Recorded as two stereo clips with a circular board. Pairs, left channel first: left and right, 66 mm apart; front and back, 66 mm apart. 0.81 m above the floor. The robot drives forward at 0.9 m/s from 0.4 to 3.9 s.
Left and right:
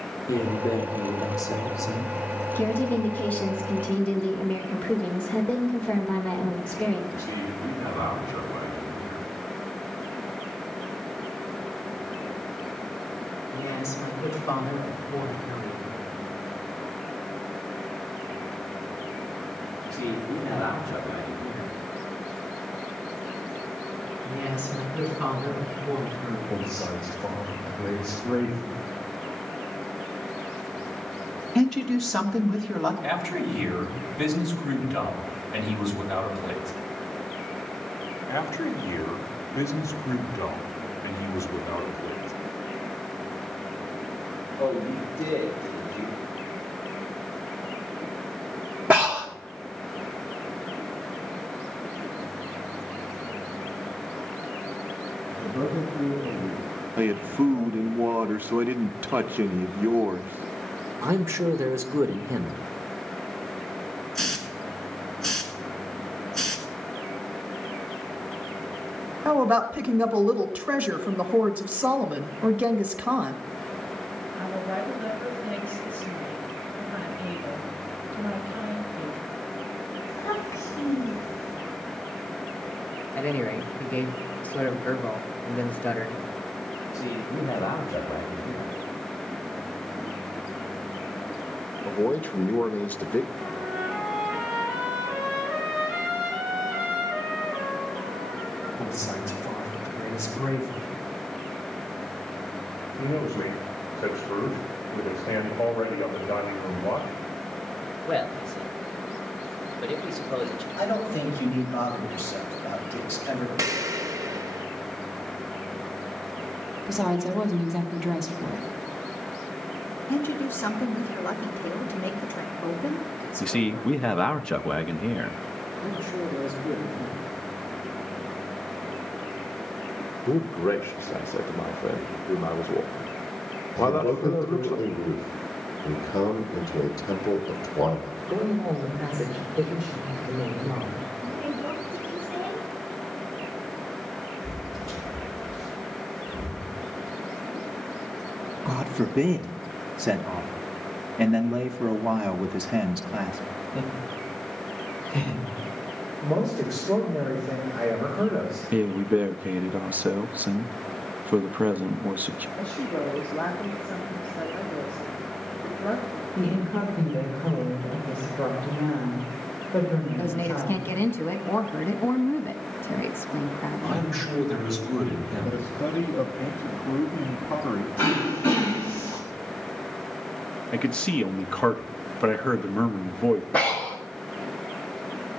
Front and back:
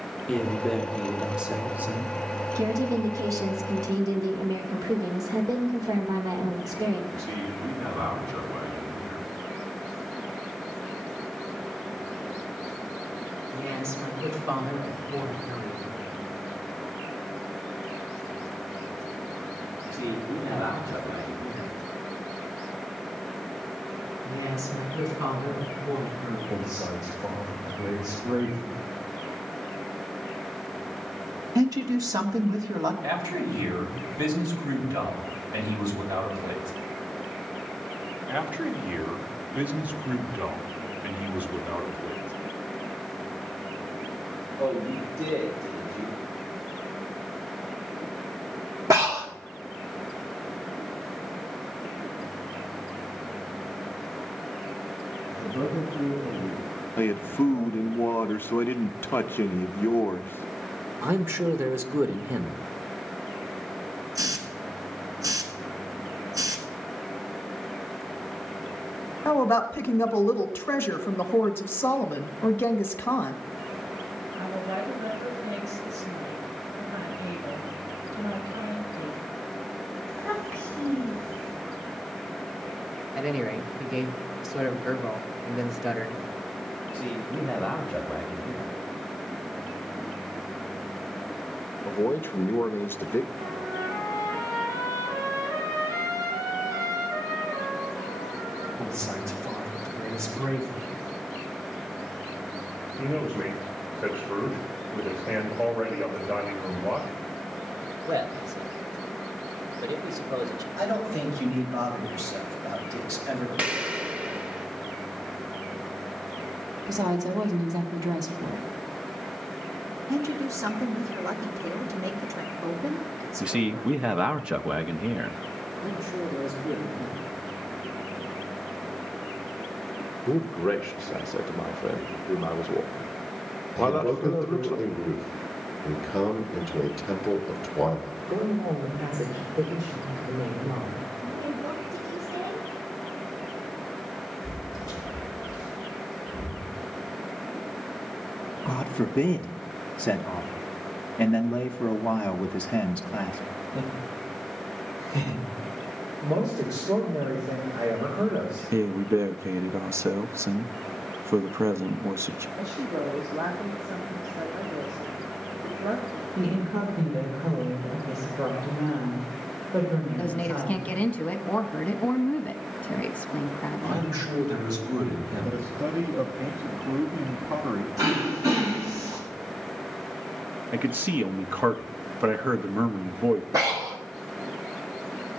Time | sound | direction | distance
0.3 | a man speaking | 80° left | 1.9 m
2.5 | a woman speaking | 145° left | 1.2 m
7.1 | a man speaking | 145° left | 8 m
13.5 | a woman speaking | 135° left | 4 m
19.9 | a man speaking | 170° left | 8 m
24.2 | a woman speaking | 160° right | 9.5 m
26.5 | a man speaking | 170° left | 3 m
31.6 | a woman speaking | 175° left | 1.7 m
33.0 | a man speaking | straight behind | 5 m
38.3 | a man speaking | 115° left | 1.5 m
44.6 | a man speaking | 145° left | 2.5 m
48.9 | breathing | 155° right | 2 m
55.3 | a man speaking | 150° right | 5 m
57.0 | a man speaking | 40° right | 0.6 m
61.0 | a man speaking | 130° right | 1.0 m
64.2 | a hiss | 175° left | 1.4 m
69.2 | a woman speaking | 40° right | 1.1 m
74.4 | a woman speaking | 155° right | 5.5 m
80.1 | a child speaking | 130° left | 3.5 m
83.2 | a man speaking | 105° left | 1.0 m
86.9 | a man speaking | 100° left | 1.5 m
91.8 | a man speaking | 40° left | 0.6 m
93.4 | a trumpet | 165° right | 8 m
98.8 | a man speaking | 140° left | 5.5 m
103.0 | a man speaking | 120° left | 3 m
108.0 | a man speaking | 170° left | 2 m
110.8 | a man speaking | 145° left | 5 m
113.6 | an explosion | 110° right | 0.8 m
116.9 | a woman speaking | 175° right | 1.7 m
120.1 | a woman speaking | 145° left | 1.9 m
123.4 | a man speaking | 140° left | 0.6 m
125.8 | a man speaking | 160° left | 8.5 m
130.3 | a man speaking | 80° left | 0.7 m
133.8 | a man speaking | 95° left | 2 m
138.3 | a man speaking | 165° right | 2.5 m
141.2 | a woman speaking | 155° right | 9 m
144.4 | footsteps | 175° left | 2 m
148.7 | a man speaking | 35° right | 0.7 m
153.8 | laughter | 165° left | 2.5 m
156.2 | a man speaking | 175° right | 3 m
158.7 | a man speaking | 145° right | 0.6 m
162.6 | a woman speaking | 155° left | 1.6 m
166.3 | a woman speaking | 155° left | 3 m
170.2 | a woman speaking | 60° left | 1.1 m
173.8 | a man speaking | straight behind | 4 m
175.4 | a man speaking | 140° left | 1.3 m
178.0 | throat clearing | 150° left | 5.5 m
180.7 | a man speaking | 150° left | 0.8 m
183.5 | breathing | 160° left | 2.5 m